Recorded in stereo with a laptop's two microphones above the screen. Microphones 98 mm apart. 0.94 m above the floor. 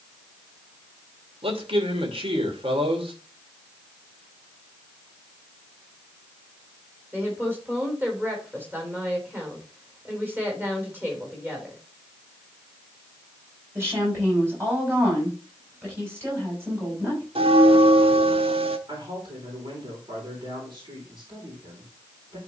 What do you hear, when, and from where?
1.4 s a man speaking: 80° right, 2.5 m
7.1 s a woman speaking: 20° right (ahead or behind), 3.5 m
13.8 s a woman speaking: 25° right (ahead or behind), 5.5 m
17.4 s a bell: 75° right (ahead or behind), 1.0 m
18.9 s a woman speaking: 55° right (ahead or behind), 3.5 m